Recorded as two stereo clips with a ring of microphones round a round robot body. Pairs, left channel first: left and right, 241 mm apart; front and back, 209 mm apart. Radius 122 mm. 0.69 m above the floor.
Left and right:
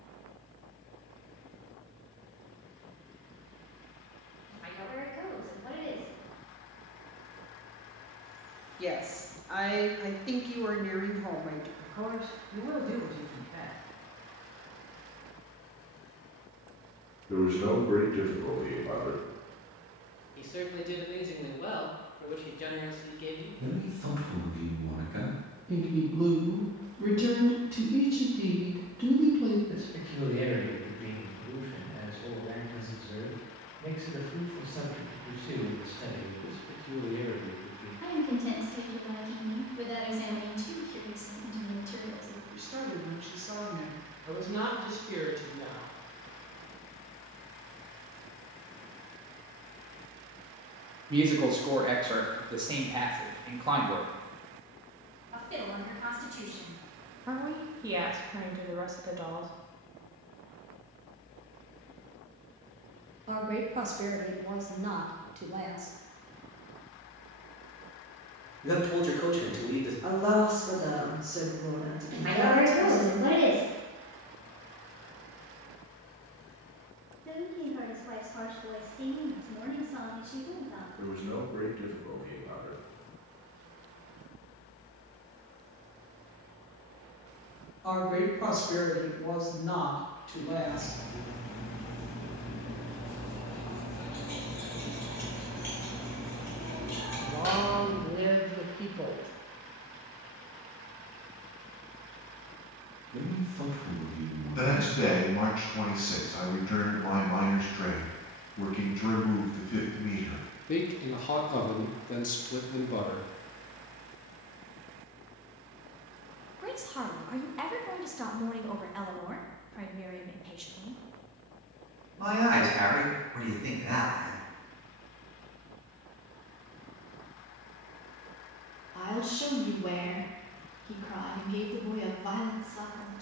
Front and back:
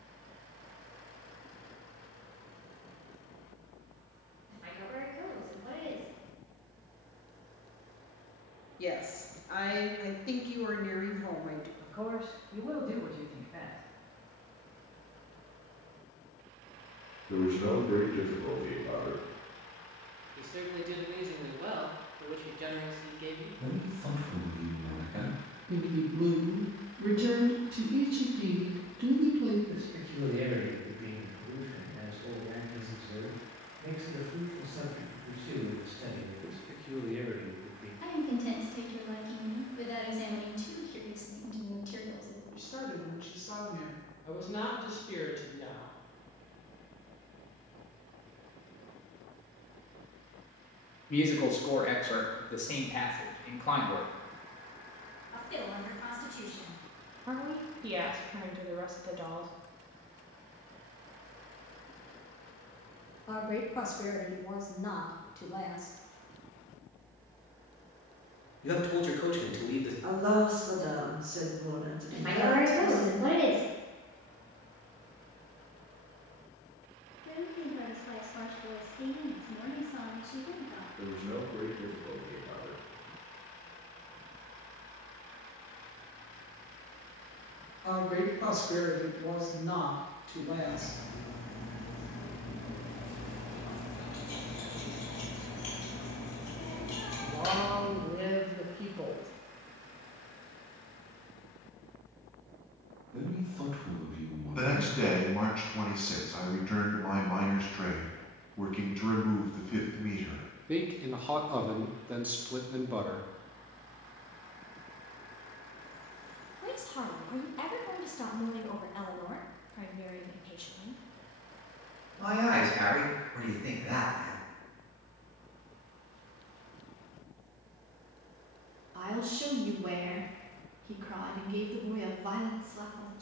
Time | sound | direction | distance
4.5 | a woman speaking | 175° left | 1.9 m
8.8 | a woman speaking | straight ahead | 0.6 m
11.8 | a man speaking | 95° right | 0.8 m
17.3 | a man speaking | 25° left | 1.3 m
20.4 | a man speaking | 140° left | 0.7 m
23.6 | a man speaking | 135° right | 1.7 m
25.7 | a woman speaking | 165° right | 0.7 m
29.7 | a man speaking | 175° left | 1.8 m
36.4 | a man speaking | 100° left | 0.7 m
38.0 | a woman speaking | 20° left | 1.0 m
42.5 | a woman speaking | 35° right | 0.9 m
44.2 | a woman speaking | 20° right | 0.9 m
51.1 | a woman speaking | 30° right | 0.6 m
55.3 | a woman speaking | 30° right | 1.7 m
57.3 | a woman speaking | 145° right | 0.5 m
63.3 | a woman speaking | 60° right | 0.6 m
68.6 | a man speaking | 15° left | 1.1 m
70.0 | a woman speaking | 165° right | 1.5 m
72.1 | a woman speaking | 110° right | 1.2 m
77.2 | a woman speaking | 5° left | 1.0 m
81.0 | a man speaking | 125° right | 1.4 m
87.8 | a woman speaking | straight ahead | 1.9 m
90.6 | cutlery clinking | 10° left | 1.0 m
97.2 | a woman speaking | 125° right | 0.5 m
103.1 | a man speaking | 115° right | 1.6 m
104.5 | a man speaking | 80° left | 1.1 m
110.7 | a man speaking | 105° left | 0.5 m
116.6 | a woman speaking | 5° right | 0.5 m
122.2 | a man speaking | 135° right | 1.5 m
128.9 | a woman speaking | 145° left | 0.7 m